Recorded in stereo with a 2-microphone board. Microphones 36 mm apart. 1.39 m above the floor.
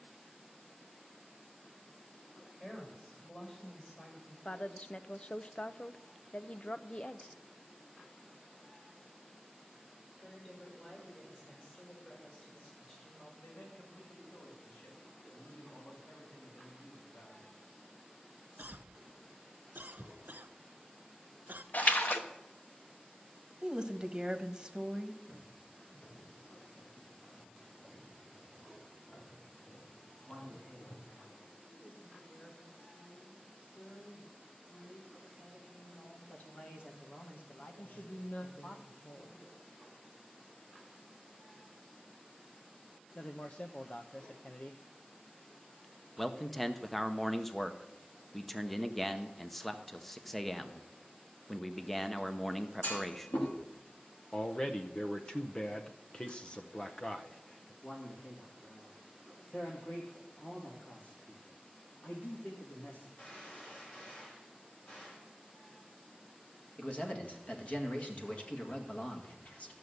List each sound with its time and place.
2.6 s a woman speaking: 35° left (ahead or behind), 7.5 m
4.5 s a woman speaking: 25° left (ahead or behind), 0.6 m
10.2 s a woman speaking: 35° left (ahead or behind), 5.5 m
13.4 s a man speaking: 85° left, 5.5 m
18.6 s a cough: 65° right (ahead or behind), 0.6 m
21.7 s a splash: 60° left (ahead or behind), 1.0 m
23.6 s a woman speaking: 15° right (ahead or behind), 1.3 m
25.3 s footsteps: 60° left (ahead or behind), 8.5 m; by 31.1 s 20° left (ahead or behind), 4.5 m
30.2 s a man speaking: 60° left (ahead or behind), 8 m
31.7 s a woman speaking: 75° left (ahead or behind), 5 m
36.3 s a man speaking: 80° left, 2 m
37.8 s a woman speaking: 65° left (ahead or behind), 1.4 m
43.1 s a man speaking: 40° left (ahead or behind), 0.6 m
46.2 s a man speaking: 10° left (ahead or behind), 0.8 m
52.8 s a clunk: 75° left (ahead or behind), 2.5 m
54.3 s a man speaking: 25° left (ahead or behind), 0.7 m
57.8 s a man speaking: 60° left (ahead or behind), 3 m
63.2 s a gunshot: 50° left (ahead or behind), 4.5 m
66.8 s a man speaking: 45° left (ahead or behind), 2 m